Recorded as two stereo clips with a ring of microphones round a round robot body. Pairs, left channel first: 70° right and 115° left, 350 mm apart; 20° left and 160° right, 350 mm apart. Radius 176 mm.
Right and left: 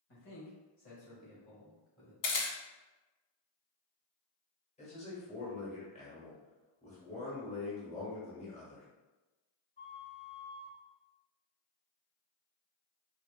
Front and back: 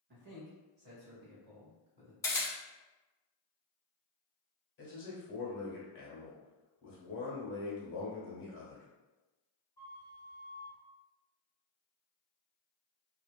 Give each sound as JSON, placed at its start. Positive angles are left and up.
{"t": 0.1, "sound": "a man speaking", "azimuth_deg": -105, "distance_m": 1.6}
{"t": 2.2, "sound": "a camera shutter", "azimuth_deg": -60, "distance_m": 0.8}
{"t": 4.8, "sound": "a man speaking", "azimuth_deg": -10, "distance_m": 1.1}
{"t": 9.8, "sound": "a flute", "azimuth_deg": -45, "distance_m": 1.0}